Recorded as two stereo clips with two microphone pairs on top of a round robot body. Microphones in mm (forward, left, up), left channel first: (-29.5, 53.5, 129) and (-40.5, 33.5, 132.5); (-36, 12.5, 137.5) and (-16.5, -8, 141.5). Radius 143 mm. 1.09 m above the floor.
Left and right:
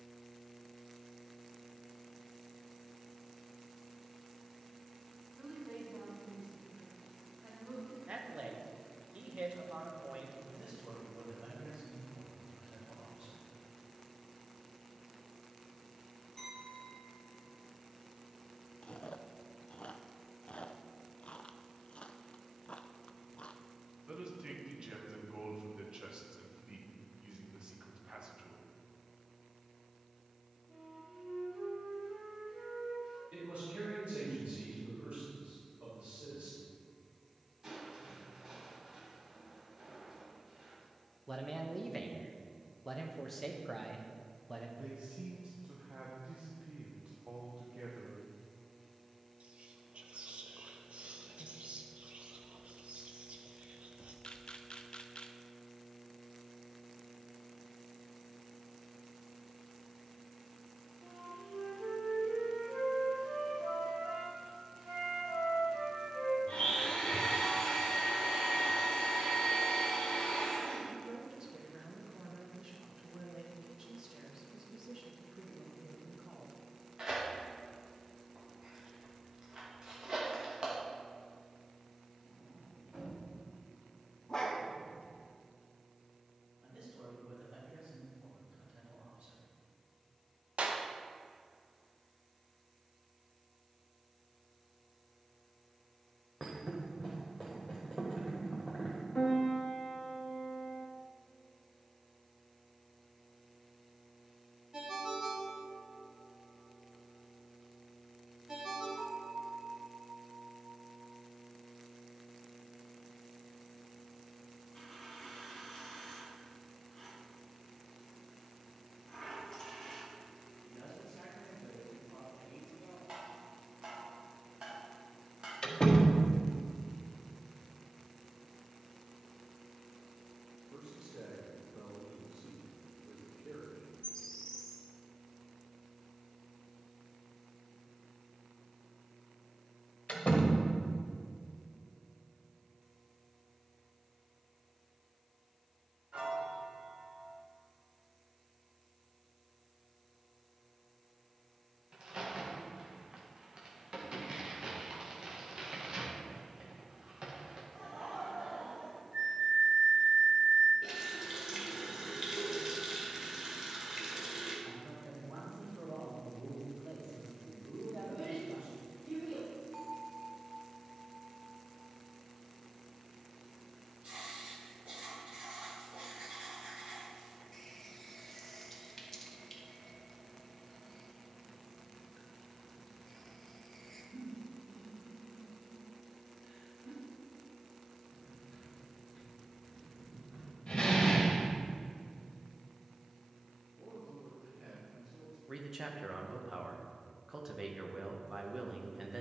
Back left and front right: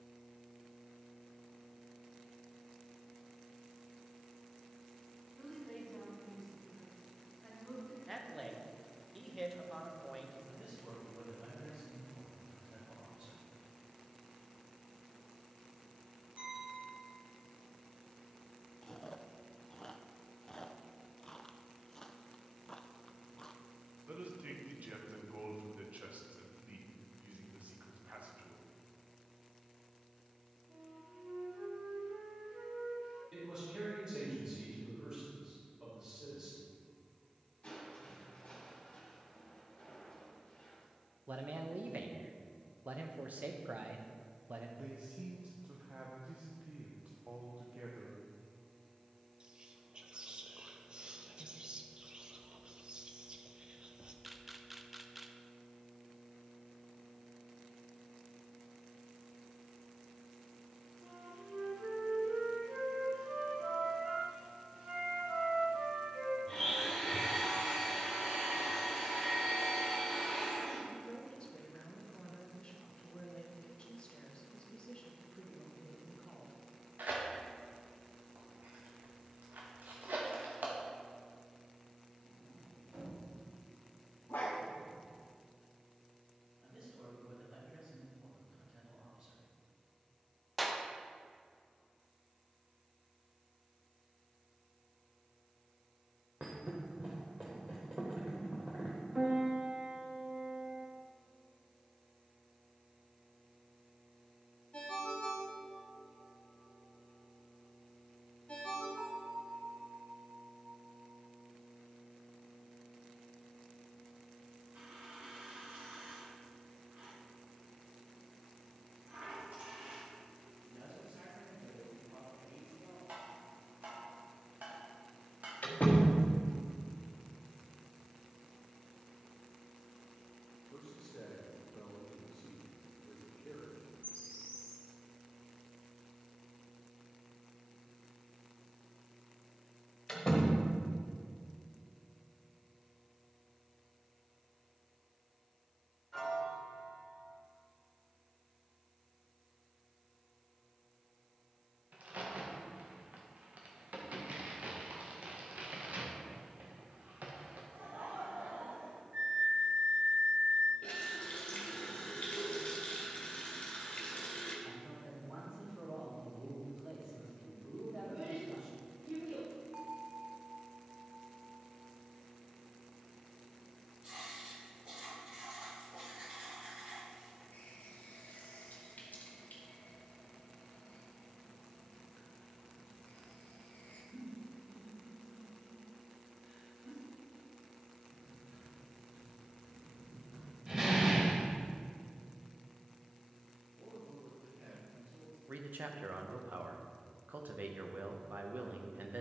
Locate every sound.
5.4 s a woman speaking: 150° right, 3.5 m
8.1 s a man speaking: 140° right, 1.4 m
10.5 s a man speaking: 95° right, 3 m
16.4 s a clink: 10° right, 3.5 m
18.8 s chewing: 65° left, 0.6 m
24.1 s a man speaking: 70° right, 1.4 m
30.7 s a flute: 55° right, 2.5 m
33.3 s a man speaking: 110° right, 3.5 m
37.6 s crushing: 175° right, 2 m
41.3 s a man speaking: 20° right, 0.7 m
44.8 s a man speaking: 80° right, 1.1 m
49.4 s whispering: 105° right, 0.7 m
54.2 s a camera shutter: 40° left, 0.7 m
61.0 s a flute: 65° right, 1.4 m
66.5 s a blender: 50° left, 1.4 m
70.9 s a woman speaking: 175° right, 1.5 m
77.0 s tearing paper: 55° right, 1.0 m
82.2 s a sliding door: 60° right, 2.5 m
84.3 s a dog barking: 135° left, 0.9 m
86.6 s a man speaking: 100° right, 3 m
90.6 s a clap: 140° right, 0.9 m
96.4 s a thud: 55° right, 0.8 m
99.2 s a piano: 25° left, 1.1 m
104.7 s a ringtone: 175° right, 1.5 m
109.0 s a bell: 80° right, 0.6 m
114.7 s a dropped coin: 20° right, 2 m
120.6 s a man speaking: 25° right, 2.0 m
123.1 s tapping: 70° right, 2.0 m
125.6 s a door slam: 115° left, 1.6 m
130.7 s a man speaking: 150° right, 1.3 m
134.0 s a bird: 105° left, 1.8 m
140.1 s a door slam: 70° left, 1.4 m
146.1 s a piano: 145° right, 1.9 m
151.9 s a crack: 65° right, 1.4 m
157.7 s laughter: 55° right, 1.8 m
159.1 s a flute: 105° right, 0.5 m
160.8 s a running tap: straight behind, 2.0 m
164.6 s a man speaking: 105° right, 3.5 m
168.0 s a child speaking: 35° right, 2.5 m
169.7 s a bell: 35° right, 0.7 m
174.0 s writing: 100° right, 3.5 m
177.5 s a running tap: 140° left, 1.2 m
184.1 s a giggle: 90° right, 2 m
188.1 s cutlery clinking: 40° right, 2 m
190.7 s a door slam: 20° left, 1.6 m
193.8 s a man speaking: 40° right, 2.5 m
195.5 s a man speaking: 45° right, 0.9 m